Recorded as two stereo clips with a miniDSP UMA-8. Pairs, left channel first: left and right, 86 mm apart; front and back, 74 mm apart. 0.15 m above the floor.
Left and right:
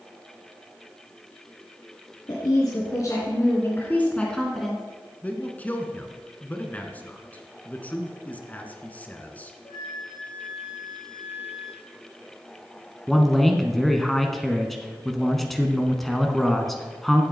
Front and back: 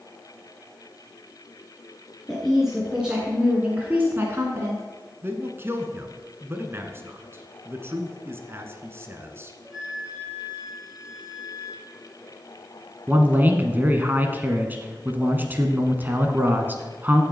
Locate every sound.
2.3 s a woman speaking: 90° left, 2.5 m; by 4.8 s 175° right, 1.9 m
5.2 s a man speaking: 150° left, 1.3 m
9.6 s a flute: 105° left, 5 m
13.1 s a man speaking: 175° left, 1.3 m